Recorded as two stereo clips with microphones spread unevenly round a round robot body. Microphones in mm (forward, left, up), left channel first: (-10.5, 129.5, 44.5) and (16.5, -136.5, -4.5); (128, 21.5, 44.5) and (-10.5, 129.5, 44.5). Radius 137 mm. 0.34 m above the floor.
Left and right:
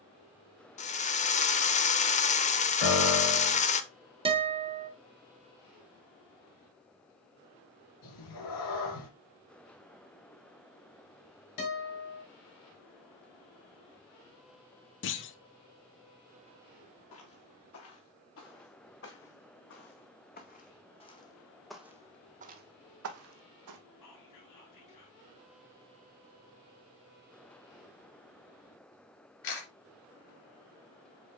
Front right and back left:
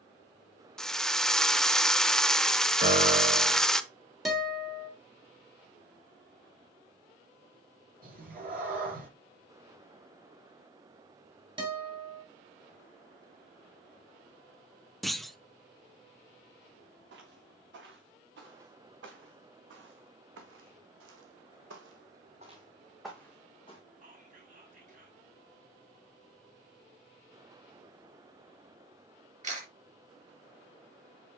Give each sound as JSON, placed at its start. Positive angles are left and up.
{"t": 0.8, "sound": "a drill", "azimuth_deg": 45, "distance_m": 0.7}
{"t": 2.8, "sound": "a piano", "azimuth_deg": 105, "distance_m": 3.0}
{"t": 4.2, "sound": "a guitar", "azimuth_deg": -130, "distance_m": 1.6}
{"t": 8.0, "sound": "a cat meowing", "azimuth_deg": 105, "distance_m": 2.5}
{"t": 11.6, "sound": "a guitar", "azimuth_deg": 80, "distance_m": 3.0}
{"t": 15.0, "sound": "a clunk", "azimuth_deg": 50, "distance_m": 0.6}
{"t": 17.1, "sound": "footsteps", "azimuth_deg": 130, "distance_m": 3.0}
{"t": 24.0, "sound": "whispering", "azimuth_deg": 105, "distance_m": 3.5}
{"t": 29.4, "sound": "a camera shutter", "azimuth_deg": 95, "distance_m": 3.5}